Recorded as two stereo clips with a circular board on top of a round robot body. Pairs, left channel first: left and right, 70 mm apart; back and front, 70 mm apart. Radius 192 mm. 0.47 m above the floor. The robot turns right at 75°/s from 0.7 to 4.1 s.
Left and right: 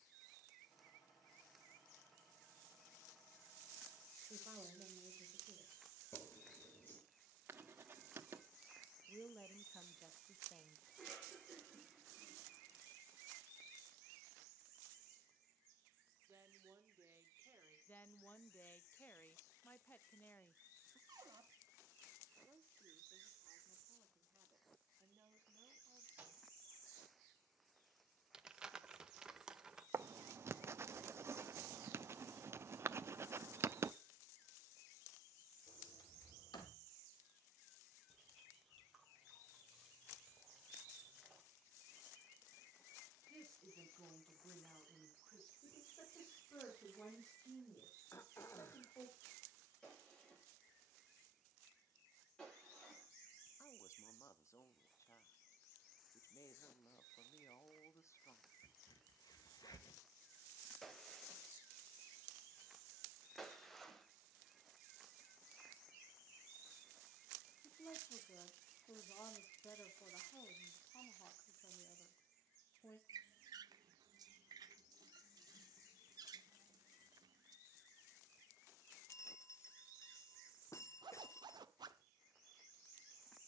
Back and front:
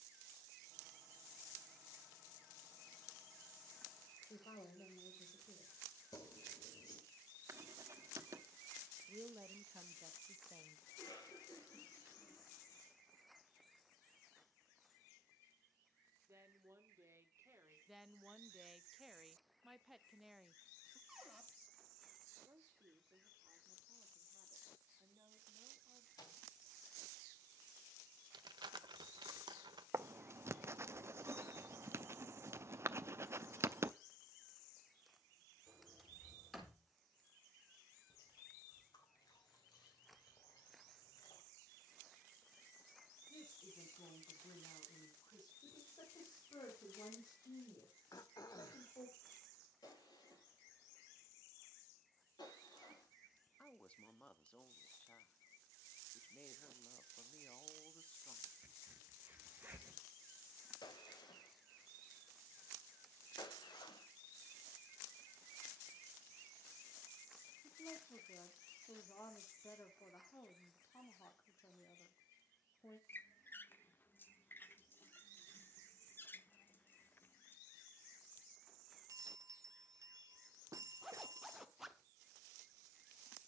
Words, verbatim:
会发纹的那不是对的。We'll let him come just the same. Then one day, Carrie. Then one day, Carrie, my pet canary. Most use is a cosmopolitan habit and knows no absence. This isn't going to bring out any crisp. It is such a spur to one's genius. Such an op- I was my mother's only child, which made her love for me all the stronger. His legs were good, so his arm is better for the hoe than the tomahawk, returned the other. Point.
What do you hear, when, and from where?
4.3 s a woman speaking: 170° right, 3.5 m
6.1 s keys jangling: 150° left, 8 m
7.5 s writing: 40° right, 1.8 m
9.1 s a woman speaking: 10° left, 1.2 m
10.9 s a cough: 175° left, 7.5 m
16.3 s a woman speaking: 40° right, 2 m
17.9 s a woman speaking: 85° left, 0.8 m
21.1 s a cupboard door: 85° right, 2.5 m
22.4 s a woman speaking: 40° right, 1.7 m
26.2 s a microwave: 160° right, 3.5 m
28.3 s crumpling: 10° right, 1.0 m
29.9 s writing: 45° right, 0.8 m
35.7 s a sliding door: 90° left, 4 m
38.1 s chewing: straight behind, 3.5 m
43.3 s a woman speaking: 170° left, 6 m
45.6 s a woman speaking: 160° left, 5 m
48.1 s throat clearing: 140° left, 1.0 m
49.8 s a gunshot: 170° left, 8.5 m
53.6 s a woman speaking: 110° left, 1.2 m
58.6 s a crack: 65° left, 1.8 m
60.8 s a gunshot: 175° left, 1.9 m
67.6 s a woman speaking: 140° left, 2 m
73.1 s a squeak: 120° right, 0.5 m
79.1 s a bell: 45° left, 0.5 m
81.0 s a zipper: 85° right, 1.1 m